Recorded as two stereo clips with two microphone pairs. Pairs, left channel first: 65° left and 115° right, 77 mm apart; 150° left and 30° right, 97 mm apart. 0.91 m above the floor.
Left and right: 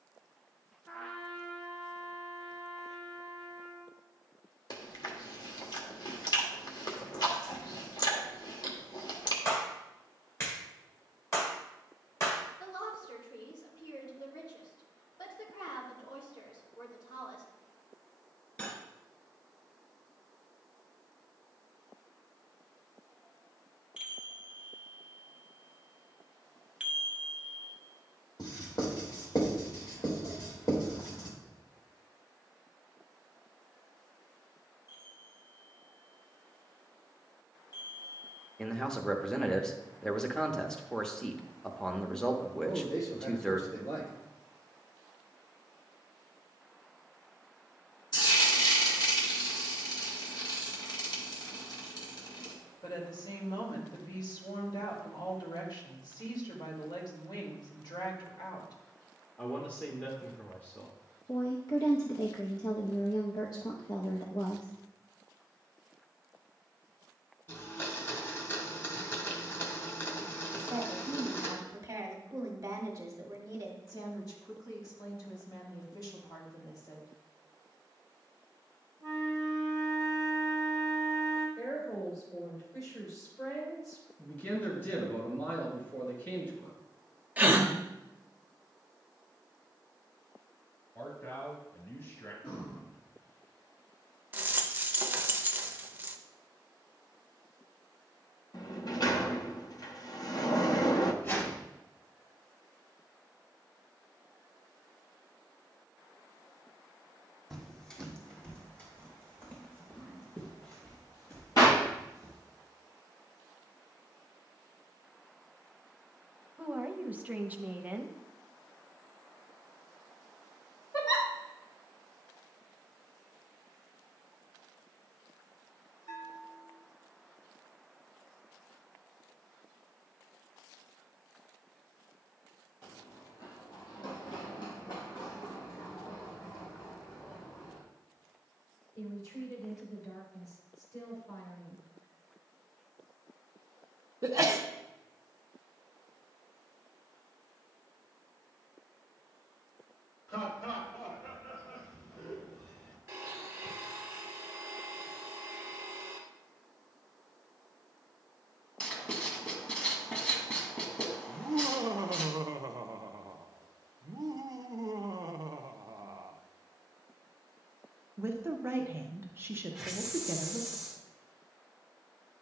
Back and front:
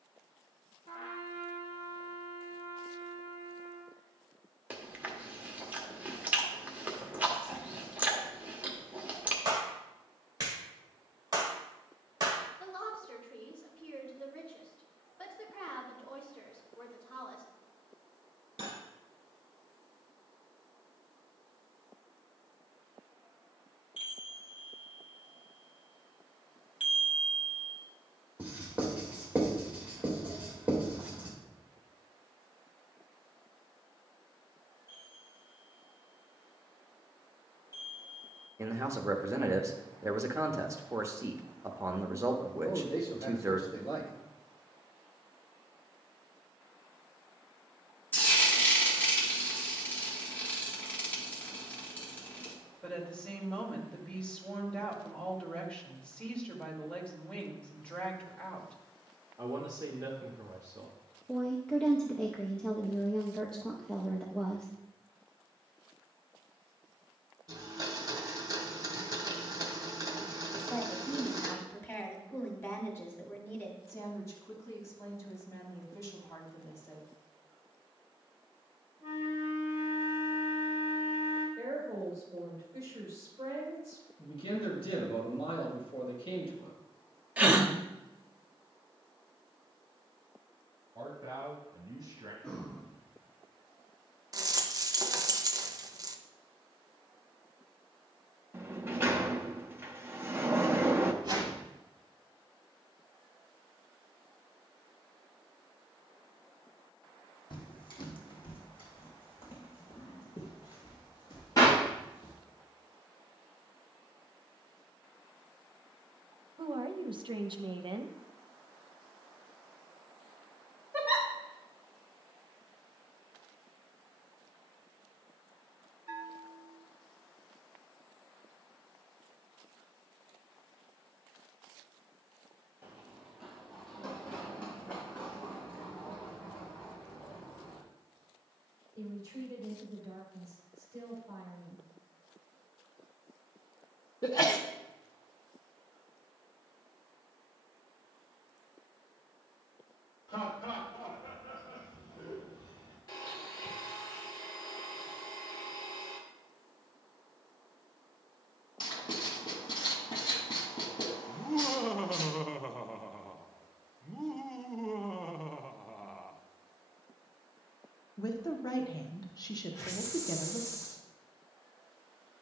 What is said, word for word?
The lobster trees appeared the richest, but the crab and oysters were the tallest. In the House of Representatives, there was a contest for a seat, upon the result of which what they so two-thirds they like. But at the same moment, the bees swarmed out from all directions, seized her by the legs and wings, and dragged her out. I want to say nothing for myself. Boy, go down to the bakery and tell them you're a young Bert Skrunkfelder that was. Said that he knew how to prepare the cooling bandages that were needed. Sandwich quickly explained to his men the official part of the visit. Air holes formed Fisher's Springs. We began their din about a mile before they came to him. Art thou a new strength? Who are you, strange maiden? They retreated into the darkness, still firing. With the right hand, she should hold together with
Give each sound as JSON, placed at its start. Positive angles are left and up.
{"t": 0.9, "sound": "a trumpet", "azimuth_deg": 140, "distance_m": 2.5}
{"t": 4.7, "sound": "chewing", "azimuth_deg": 40, "distance_m": 1.0}
{"t": 9.4, "sound": "a clap", "azimuth_deg": 15, "distance_m": 1.5}
{"t": 12.6, "sound": "a woman speaking", "azimuth_deg": 75, "distance_m": 2.5}
{"t": 18.6, "sound": "cutlery clinking", "azimuth_deg": -5, "distance_m": 1.7}
{"t": 24.0, "sound": "a chime", "azimuth_deg": 165, "distance_m": 1.0}
{"t": 28.4, "sound": "writing", "azimuth_deg": 40, "distance_m": 1.9}
{"t": 34.9, "sound": "a chime", "azimuth_deg": 100, "distance_m": 3.0}
{"t": 38.6, "sound": "a man speaking", "azimuth_deg": -15, "distance_m": 0.8}
{"t": 42.6, "sound": "a man speaking", "azimuth_deg": 105, "distance_m": 3.0}
{"t": 48.1, "sound": "frying", "azimuth_deg": 80, "distance_m": 1.9}
{"t": 52.8, "sound": "a woman speaking", "azimuth_deg": 70, "distance_m": 1.7}
{"t": 59.4, "sound": "a man speaking", "azimuth_deg": 5, "distance_m": 0.9}
{"t": 61.3, "sound": "a woman speaking", "azimuth_deg": 70, "distance_m": 0.7}
{"t": 67.5, "sound": "a blender", "azimuth_deg": 10, "distance_m": 1.3}
{"t": 70.5, "sound": "a woman speaking", "azimuth_deg": -145, "distance_m": 1.5}
{"t": 73.9, "sound": "a woman speaking", "azimuth_deg": 95, "distance_m": 2.5}
{"t": 79.0, "sound": "a flute", "azimuth_deg": 30, "distance_m": 4.0}
{"t": 81.6, "sound": "a woman speaking", "azimuth_deg": 25, "distance_m": 3.0}
{"t": 84.2, "sound": "a man speaking", "azimuth_deg": 130, "distance_m": 3.5}
{"t": 87.4, "sound": "a gasp", "azimuth_deg": -80, "distance_m": 0.8}
{"t": 91.0, "sound": "a man speaking", "azimuth_deg": 15, "distance_m": 4.0}
{"t": 92.4, "sound": "breathing", "azimuth_deg": 70, "distance_m": 1.6}
{"t": 94.3, "sound": "a rattle", "azimuth_deg": -60, "distance_m": 0.6}
{"t": 98.5, "sound": "a sliding door", "azimuth_deg": 30, "distance_m": 0.6}
{"t": 101.2, "sound": "a whoosh", "azimuth_deg": 10, "distance_m": 3.5}
{"t": 107.5, "sound": "footsteps", "azimuth_deg": 150, "distance_m": 1.5}
{"t": 111.6, "sound": "a clap", "azimuth_deg": 100, "distance_m": 3.0}
{"t": 116.6, "sound": "a woman speaking", "azimuth_deg": -50, "distance_m": 0.7}
{"t": 120.9, "sound": "a giggle", "azimuth_deg": 40, "distance_m": 2.0}
{"t": 126.1, "sound": "a bell", "azimuth_deg": 20, "distance_m": 1.1}
{"t": 132.8, "sound": "running footsteps", "azimuth_deg": 20, "distance_m": 1.1}
{"t": 138.9, "sound": "a woman speaking", "azimuth_deg": 20, "distance_m": 2.5}
{"t": 144.2, "sound": "a sneeze", "azimuth_deg": -160, "distance_m": 1.0}
{"t": 150.3, "sound": "laughter", "azimuth_deg": 110, "distance_m": 4.0}
{"t": 153.1, "sound": "a blender", "azimuth_deg": -165, "distance_m": 1.3}
{"t": 158.8, "sound": "writing", "azimuth_deg": 140, "distance_m": 1.2}
{"t": 161.3, "sound": "laughter", "azimuth_deg": -120, "distance_m": 0.6}
{"t": 168.2, "sound": "a woman speaking", "azimuth_deg": -165, "distance_m": 0.6}
{"t": 169.8, "sound": "a hiss", "azimuth_deg": 165, "distance_m": 1.0}